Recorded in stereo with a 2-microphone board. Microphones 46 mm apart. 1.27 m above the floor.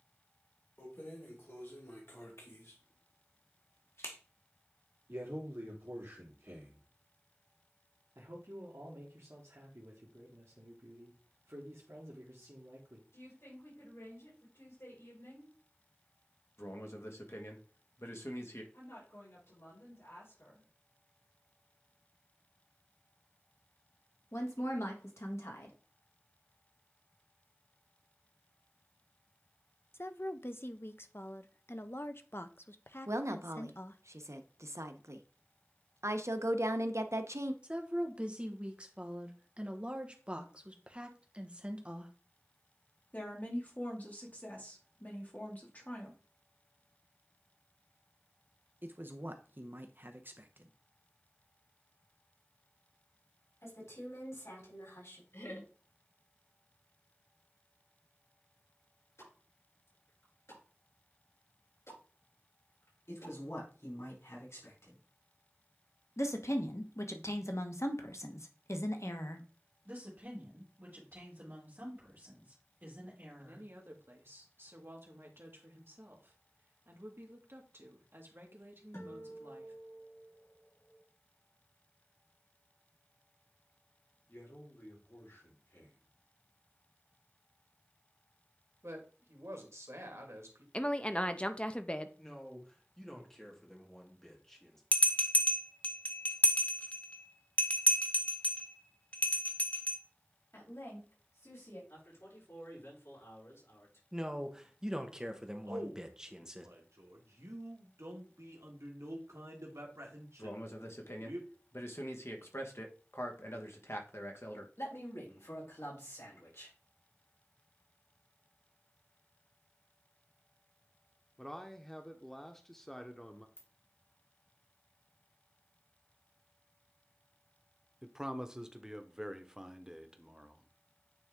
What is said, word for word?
Opening and closing my car keys. Yet only a portion came. I hope you will all make yourselves happy with your greatness and your beauty, for these friends of yours seem likely. Do you think we could arrange it for Tuesday evening? Ron was of this opinion, but as soon as he... I'm not going up to London to ask her. Once more Mike was tongue-tied. Several busy weeks followed, and a large box was packed well, now, and Polly, sent off. She said decidedly. I shall go down and get that chain. Several busy weeks followed, and a large box was packed and sent off. There are many forms of success, many forms of triumph. It was what he might have expected. As the two men sat in the hush of the It was what he might have expected. This opinion, which obtains among some persons, is an error. This opinion, which obtains among some persons, is an error. In any other place, Sir Walter might judge for himself, and would be looked up to as regulating the modes of life. Yet only a portion came. But he wasn't sad, as people... Emily and I jumped out of bed. No, you don't care for them one bit, she insisted. At length, Susie... After twenty-four eventful hours, our... T no, you don't care for them one oh, bit, she insisted. Right, George, you don't be under no kind of apprehension. Ron was of this opinion, you... but as soon as he expressed it, Carp and others attacked their ex-elder. Let me ring for a club sandwich. But I have at last decided on my... It promises to be a very fine day tomorrow.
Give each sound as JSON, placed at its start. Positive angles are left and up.
{"t": 0.8, "sound": "keys jangling", "side_deg": 55, "distance_m": 2.5}
{"t": 5.1, "sound": "a man speaking", "side_deg": -70, "distance_m": 2.5}
{"t": 8.2, "sound": "a man speaking", "side_deg": -75, "distance_m": 1.5}
{"t": 13.1, "sound": "a woman speaking", "side_deg": 85, "distance_m": 4.5}
{"t": 16.6, "sound": "a man speaking", "side_deg": 65, "distance_m": 1.4}
{"t": 18.7, "sound": "a woman speaking", "side_deg": 85, "distance_m": 4.0}
{"t": 24.3, "sound": "a woman speaking", "side_deg": 75, "distance_m": 1.4}
{"t": 29.9, "sound": "a woman speaking", "side_deg": 55, "distance_m": 0.5}
{"t": 33.1, "sound": "a woman speaking", "side_deg": -85, "distance_m": 0.7}
{"t": 37.6, "sound": "a woman speaking", "side_deg": -25, "distance_m": 1.2}
{"t": 43.1, "sound": "a woman speaking", "side_deg": 35, "distance_m": 1.9}
{"t": 48.8, "sound": "a man speaking", "side_deg": -45, "distance_m": 0.6}
{"t": 53.6, "sound": "a woman speaking", "side_deg": 80, "distance_m": 4.5}
{"t": 55.3, "sound": "laughter", "side_deg": 70, "distance_m": 1.9}
{"t": 59.2, "sound": "a pop", "side_deg": 80, "distance_m": 5.5}
{"t": 63.1, "sound": "a man speaking", "side_deg": 75, "distance_m": 3.5}
{"t": 66.2, "sound": "a woman speaking", "side_deg": 85, "distance_m": 0.9}
{"t": 69.8, "sound": "a woman speaking", "side_deg": -50, "distance_m": 3.0}
{"t": 73.4, "sound": "a woman speaking", "side_deg": -55, "distance_m": 1.8}
{"t": 78.9, "sound": "a guitar", "side_deg": 75, "distance_m": 4.0}
{"t": 84.3, "sound": "a man speaking", "side_deg": 80, "distance_m": 3.0}
{"t": 88.8, "sound": "a man speaking", "side_deg": -85, "distance_m": 1.8}
{"t": 90.7, "sound": "a woman speaking", "side_deg": 25, "distance_m": 0.5}
{"t": 92.2, "sound": "a man speaking", "side_deg": 10, "distance_m": 1.9}
{"t": 94.9, "sound": "a bell", "side_deg": 30, "distance_m": 0.7}
{"t": 100.5, "sound": "a woman speaking", "side_deg": 80, "distance_m": 3.0}
{"t": 101.9, "sound": "a man speaking", "side_deg": 75, "distance_m": 4.5}
{"t": 104.1, "sound": "a man speaking", "side_deg": -15, "distance_m": 1.0}
{"t": 105.7, "sound": "a man speaking", "side_deg": -85, "distance_m": 1.3}
{"t": 110.4, "sound": "a man speaking", "side_deg": 65, "distance_m": 1.2}
{"t": 114.8, "sound": "a man speaking", "side_deg": 70, "distance_m": 3.0}
{"t": 121.4, "sound": "a man speaking", "side_deg": 10, "distance_m": 0.6}
{"t": 123.6, "sound": "a ringtone", "side_deg": 55, "distance_m": 2.0}
{"t": 128.0, "sound": "a man speaking", "side_deg": -10, "distance_m": 0.7}